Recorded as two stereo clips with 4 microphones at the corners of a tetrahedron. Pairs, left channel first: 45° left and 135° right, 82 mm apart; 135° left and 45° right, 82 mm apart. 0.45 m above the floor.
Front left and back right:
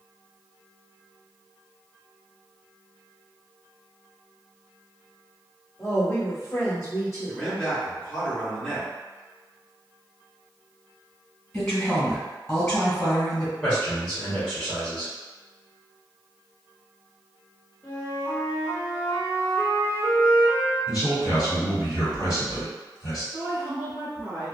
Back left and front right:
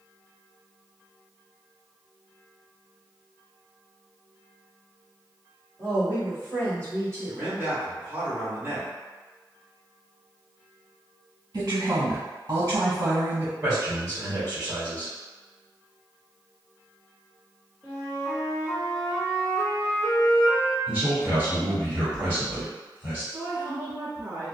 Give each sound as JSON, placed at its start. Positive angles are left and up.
{"t": 5.8, "sound": "a woman speaking", "azimuth_deg": 0, "distance_m": 1.5}
{"t": 7.3, "sound": "a man speaking", "azimuth_deg": -25, "distance_m": 1.2}
{"t": 11.5, "sound": "a woman speaking", "azimuth_deg": -10, "distance_m": 1.7}
{"t": 13.6, "sound": "a man speaking", "azimuth_deg": -20, "distance_m": 1.9}
{"t": 17.8, "sound": "a flute", "azimuth_deg": 60, "distance_m": 1.8}
{"t": 20.9, "sound": "a man speaking", "azimuth_deg": 15, "distance_m": 1.7}
{"t": 23.3, "sound": "a woman speaking", "azimuth_deg": -65, "distance_m": 0.8}